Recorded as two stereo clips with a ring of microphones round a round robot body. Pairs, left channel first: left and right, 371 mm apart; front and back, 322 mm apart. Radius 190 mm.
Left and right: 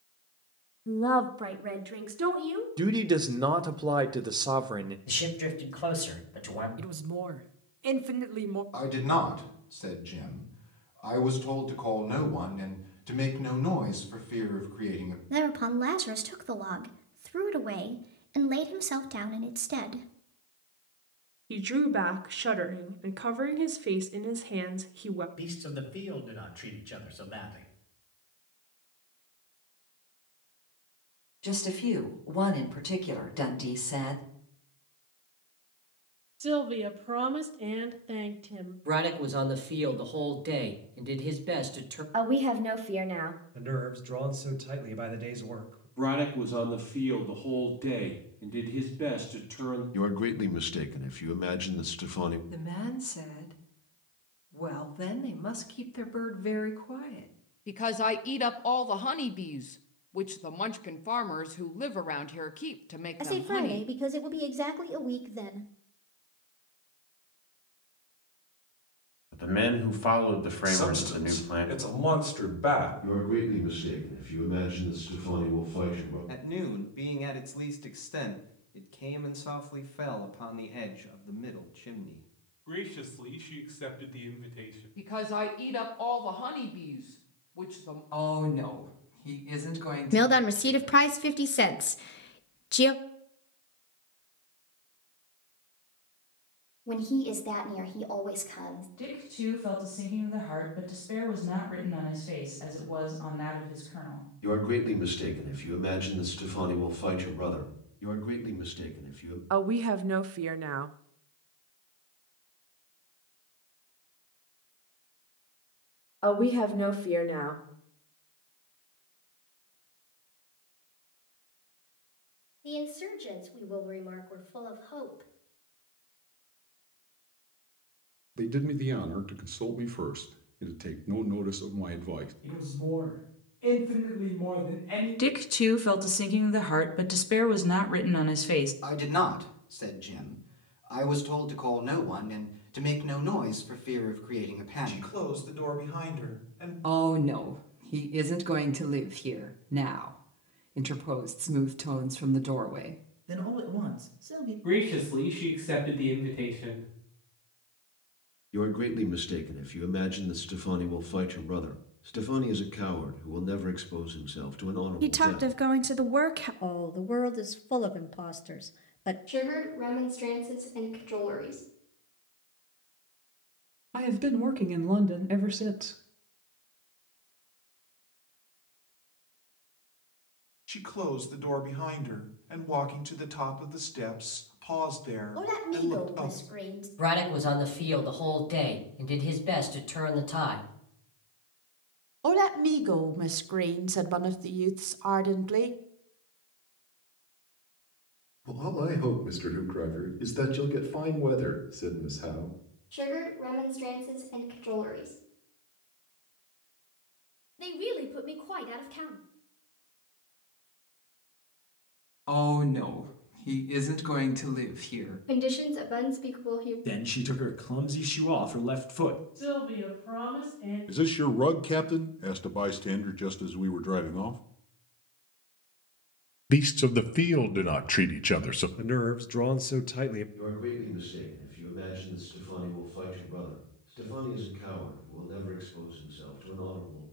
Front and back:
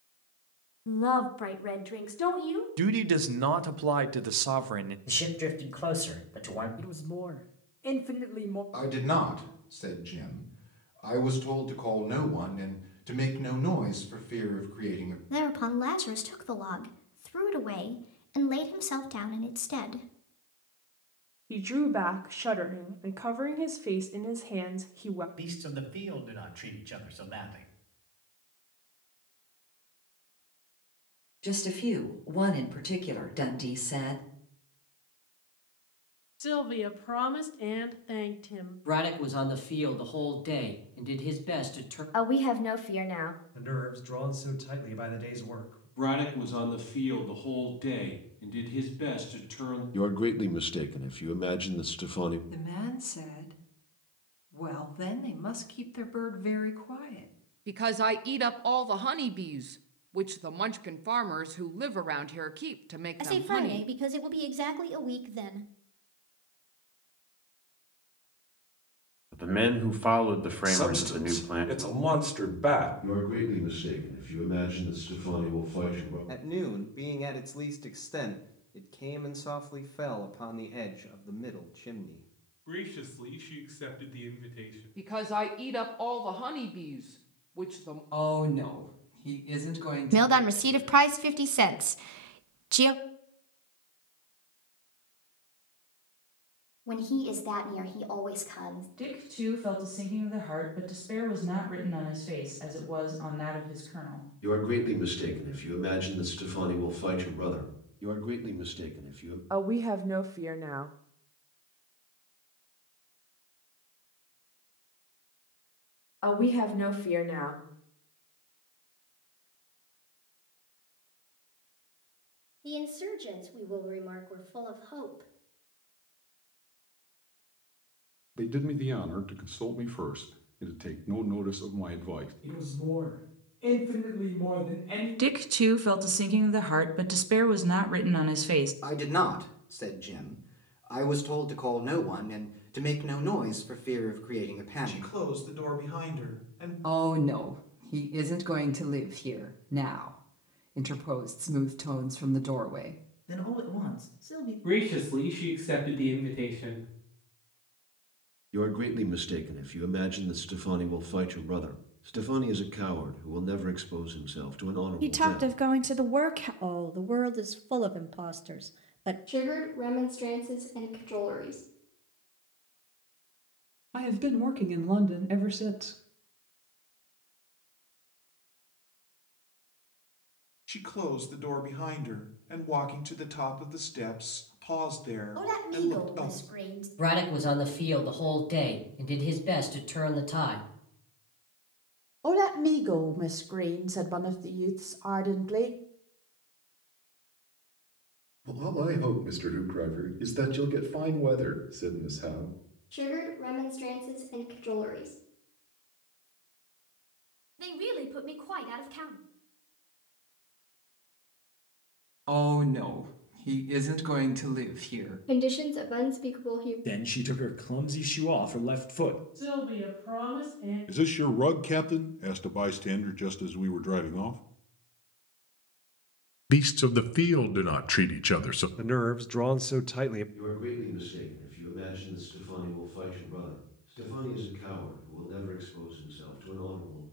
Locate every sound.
0.9 s a woman speaking: 30° left, 0.7 m; by 2.7 s 40° right, 2 m
2.8 s a man speaking: 170° right, 0.7 m
5.1 s a man speaking: 80° left, 5 m
6.8 s a man speaking: 80° right, 0.8 m
8.7 s a man speaking: 55° left, 5 m
15.3 s a woman speaking: 30° right, 0.9 m
21.5 s a woman speaking: 110° right, 0.8 m
25.4 s a man speaking: 145° left, 3.5 m
31.4 s a woman speaking: 60° left, 4.5 m
36.4 s a woman speaking: 15° right, 1.0 m
38.9 s a man speaking: 35° right, 1.5 m
42.1 s a woman speaking: 20° right, 1.3 m
43.5 s a man speaking: 20° right, 2.5 m
46.0 s a man speaking: 5° left, 2.5 m
49.9 s a man speaking: 75° left, 1.1 m
52.5 s a woman speaking: 40° left, 1.8 m
57.7 s a woman speaking: 145° left, 0.6 m
63.2 s a woman speaking: 175° right, 0.9 m
69.3 s a man speaking: 95° left, 1.9 m
70.7 s a man speaking: 90° left, 3.5 m
73.0 s a man speaking: 55° left, 6 m
76.3 s a man speaking: 80° left, 1.3 m
82.7 s a man speaking: 45° left, 4 m
85.0 s a woman speaking: 90° left, 1.3 m
88.1 s a woman speaking: 70° left, 4.5 m
90.1 s a woman speaking: 150° left, 0.6 m
96.9 s a woman speaking: 20° left, 2.5 m
99.0 s a woman speaking: 95° left, 4.5 m
104.4 s a man speaking: 50° left, 6 m
108.0 s a man speaking: 110° left, 2 m
109.5 s a woman speaking: 105° right, 0.5 m
116.2 s a woman speaking: 15° left, 2 m
122.6 s a woman speaking: 105° left, 3.5 m
128.4 s a man speaking: 100° right, 1.0 m
132.4 s a man speaking: 70° left, 6 m
135.2 s a woman speaking: 140° left, 1.0 m
138.8 s a man speaking: 80° left, 3.5 m
144.9 s a man speaking: 40° left, 4.5 m
146.8 s a woman speaking: 125° right, 0.8 m
153.3 s a man speaking: 50° right, 2 m
154.6 s a man speaking: 60° left, 6 m
158.5 s a man speaking: 140° left, 1.5 m
165.0 s a woman speaking: 130° right, 0.5 m
166.6 s a woman speaking: 135° left, 0.7 m
169.3 s a woman speaking: 75° left, 3 m
173.9 s a woman speaking: 135° right, 0.9 m
180.7 s a man speaking: 60° left, 2 m
185.3 s a woman speaking: 155° left, 3 m
187.0 s a man speaking: 65° left, 4 m
192.2 s a woman speaking: 100° right, 0.7 m
198.4 s a man speaking: 120° left, 3.5 m
202.9 s a woman speaking: 55° left, 2.5 m
207.6 s a woman speaking: 160° left, 1.8 m
212.3 s a woman speaking: 135° left, 1.6 m
215.3 s a woman speaking: 75° left, 3 m
216.8 s a man speaking: 60° left, 1.2 m
219.3 s a woman speaking: 100° left, 5.5 m
220.9 s a man speaking: 35° left, 0.7 m
226.5 s a man speaking: 30° left, 0.5 m
228.8 s a man speaking: 85° left, 0.6 m
230.3 s a man speaking: 45° left, 5.5 m